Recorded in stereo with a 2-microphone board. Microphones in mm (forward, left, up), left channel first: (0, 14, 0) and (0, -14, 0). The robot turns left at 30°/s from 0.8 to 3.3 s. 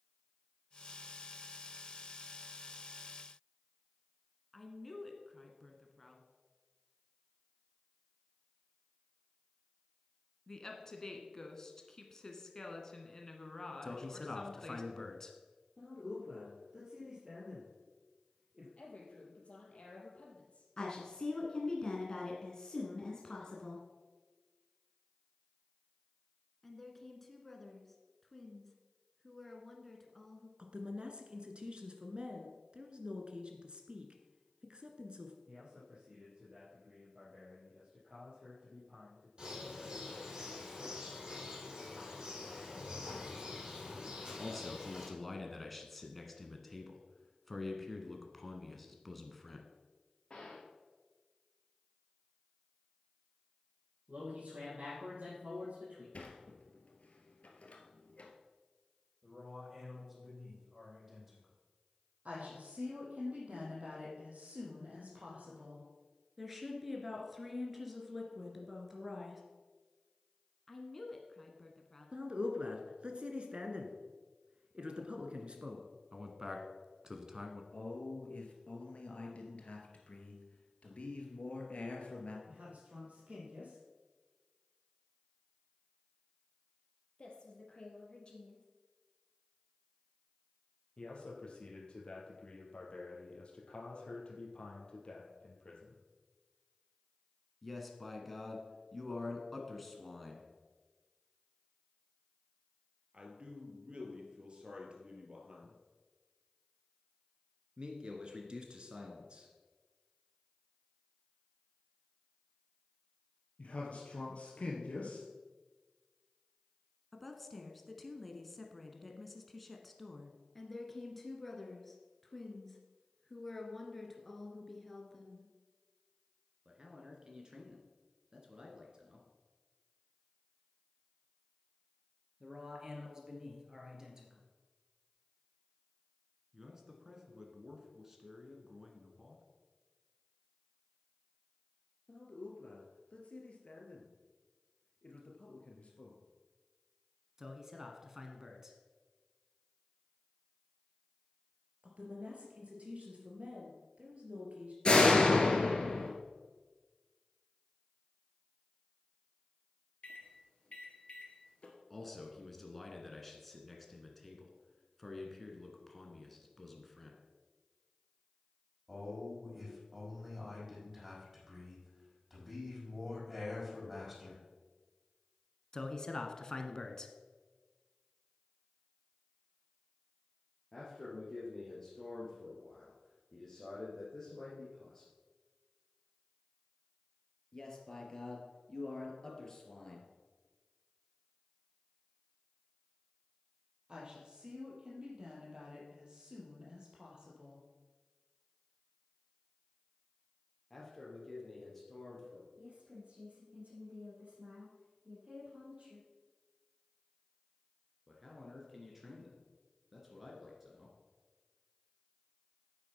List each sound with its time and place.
4.5 s a woman speaking: 10° left (ahead or behind), 1.6 m
10.5 s a woman speaking: 25° left (ahead or behind), 1.5 m
13.8 s a man speaking: 25° left (ahead or behind), 1.3 m
15.8 s a man speaking: 25° right (ahead or behind), 3.5 m
18.8 s a woman speaking: 55° left (ahead or behind), 4 m
20.8 s a woman speaking: 30° left (ahead or behind), 1.7 m
26.6 s a woman speaking: 10° left (ahead or behind), 1.7 m
30.6 s a woman speaking: 40° right (ahead or behind), 1.5 m
35.5 s a man speaking: 30° right (ahead or behind), 3.5 m
39.4 s a bird: 35° right (ahead or behind), 5.5 m
44.4 s a man speaking: 5° left (ahead or behind), 1.2 m
50.3 s a gunshot: 35° left (ahead or behind), 3 m
54.1 s a man speaking: 75° right (ahead or behind), 5.5 m
56.1 s a sliding door: 65° left (ahead or behind), 1.5 m
59.2 s a man speaking: 10° right (ahead or behind), 5 m
62.2 s a woman speaking: 75° right (ahead or behind), 4.5 m
66.4 s a woman speaking: 5° right (ahead or behind), 2.5 m
70.7 s a woman speaking: 15° left (ahead or behind), 1.1 m
72.1 s a man speaking: 45° right (ahead or behind), 1.5 m
76.1 s a man speaking: 25° right (ahead or behind), 1.3 m
77.7 s a man speaking: 55° left (ahead or behind), 2.5 m
82.5 s a man speaking: 70° right (ahead or behind), 5 m
87.2 s a woman speaking: 40° left (ahead or behind), 3 m
91.0 s a man speaking: 45° left (ahead or behind), 3 m
97.6 s a man speaking: 5° left (ahead or behind), 1.8 m
103.1 s a man speaking: 40° right (ahead or behind), 2.5 m
107.8 s a man speaking: 40° right (ahead or behind), 1.5 m
113.6 s a man speaking: 65° left (ahead or behind), 2.5 m
117.1 s a woman speaking: 5° left (ahead or behind), 1.3 m
120.5 s a woman speaking: 10° left (ahead or behind), 2 m
126.7 s a man speaking: 35° right (ahead or behind), 2 m
132.4 s a man speaking: 25° right (ahead or behind), 2.5 m
136.5 s a man speaking: 15° right (ahead or behind), 2.0 m
142.1 s a man speaking: 60° left (ahead or behind), 2 m
147.4 s a man speaking: 20° right (ahead or behind), 1.2 m
151.8 s a woman speaking: 60° right (ahead or behind), 3 m
154.8 s a door slam: 45° left (ahead or behind), 2 m
160.0 s a microwave: 50° left (ahead or behind), 2 m
161.9 s a man speaking: 10° left (ahead or behind), 1.9 m
168.9 s a man speaking: 10° right (ahead or behind), 5 m
175.7 s a man speaking: 30° left (ahead or behind), 1.1 m
180.7 s a man speaking: 15° left (ahead or behind), 3 m
187.5 s a man speaking: 25° left (ahead or behind), 2.5 m
193.9 s a woman speaking: 35° right (ahead or behind), 4 m
200.7 s a man speaking: 10° left (ahead or behind), 4 m
202.6 s a woman speaking: 60° right (ahead or behind), 4.5 m
208.1 s a man speaking: centre (ahead or behind), 2.5 m